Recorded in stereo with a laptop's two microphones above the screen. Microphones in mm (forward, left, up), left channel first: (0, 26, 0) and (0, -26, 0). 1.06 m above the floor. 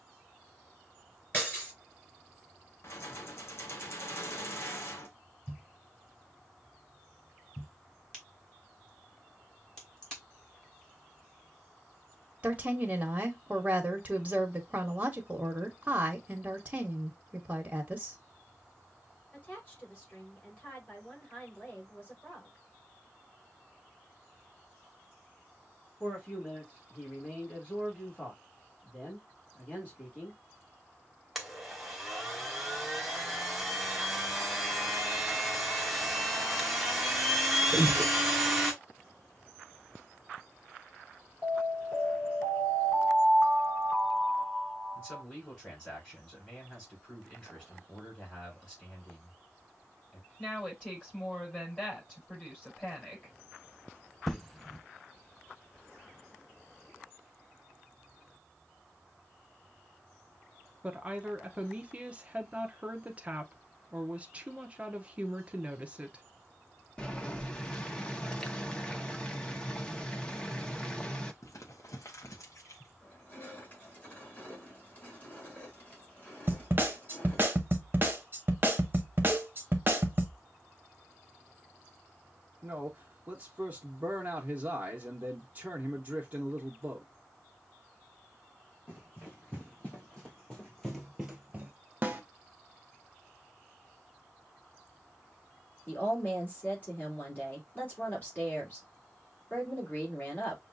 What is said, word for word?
D'Artagnan and I, or rather, to observe the chronological order, I and D'Artagnan, replied Athos. Attached to the string and tied by one hind leg was a frog. For a few minutes he remained absorbed in thought. Then, again speaking, in some legal transactions, a man has to prove interest in order to have a standing. Now it takes more than that to produce a panic. But either Epimetheus had not heard the tap, or was too much out of humor to notice it. No, let's first burn out his eyes and then turn him adrift in a little boat. The old man said to him one day, "Let's run upstairs." Bergman agreed and ran up.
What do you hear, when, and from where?
1.3 s breaking glass: 30° left (ahead or behind), 3.5 m
2.8 s keys jangling: 50° left (ahead or behind), 0.9 m
5.5 s a thud: 15° left (ahead or behind), 2 m
8.1 s a crack: 15° left (ahead or behind), 1.4 m
12.4 s a woman speaking: 30° right (ahead or behind), 1.0 m
19.3 s a woman speaking: 25° left (ahead or behind), 3.5 m
26.0 s a man speaking: 20° left (ahead or behind), 1.9 m
31.4 s a blender: centre (ahead or behind), 0.9 m
37.7 s breathing: 10° left (ahead or behind), 3.5 m
41.4 s an alarm: 30° left (ahead or behind), 3 m
45.0 s a man speaking: 20° left (ahead or behind), 4 m
50.4 s a woman speaking: 25° left (ahead or behind), 4 m
54.3 s an explosion: 5° left (ahead or behind), 0.7 m
60.8 s a woman speaking: 25° right (ahead or behind), 0.6 m
67.0 s boiling: 20° left (ahead or behind), 0.8 m
71.4 s crumpling: 70° left (ahead or behind), 0.9 m
73.0 s crushing: 30° left (ahead or behind), 1.7 m
76.5 s a snare drum: 40° right (ahead or behind), 0.8 m
79.3 s a cowbell: centre (ahead or behind), 1.8 m
82.6 s a man speaking: 35° right (ahead or behind), 0.8 m
88.9 s running footsteps: 35° left (ahead or behind), 3.5 m; by 91.7 s 30° right (ahead or behind), 1.1 m
92.0 s a snare drum: 35° right (ahead or behind), 0.7 m
95.9 s a woman speaking: 30° left (ahead or behind), 2.5 m